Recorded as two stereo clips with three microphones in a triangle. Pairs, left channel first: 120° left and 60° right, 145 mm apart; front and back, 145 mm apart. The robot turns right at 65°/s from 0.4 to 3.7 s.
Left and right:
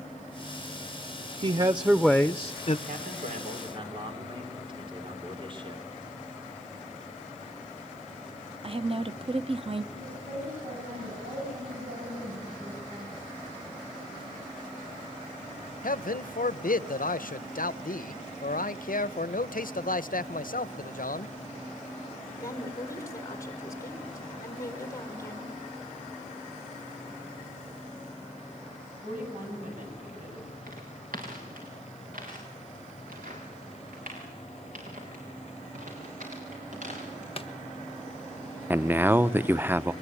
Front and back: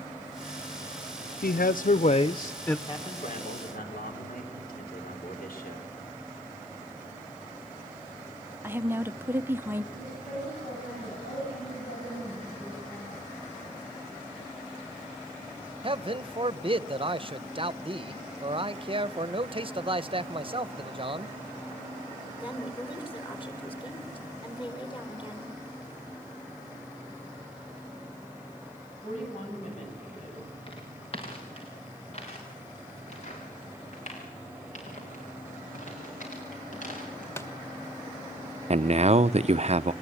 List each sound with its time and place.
1.4 s a man speaking: 15° right, 0.5 m; by 2.8 s 75° left, 0.5 m
2.9 s a man speaking: 60° right, 3.5 m; by 5.9 s 5° right, 3.5 m
8.6 s a woman speaking: 105° right, 0.8 m
9.9 s a woman speaking: 30° right, 9 m
15.8 s a man speaking: 130° left, 0.6 m
22.4 s a woman speaking: 50° left, 4.5 m
29.0 s a woman speaking: 40° right, 9 m
30.7 s footsteps: 50° right, 5.5 m; by 37.2 s 30° right, 8 m
37.4 s a pop: 70° left, 1.5 m
38.7 s a man speaking: 135° right, 0.5 m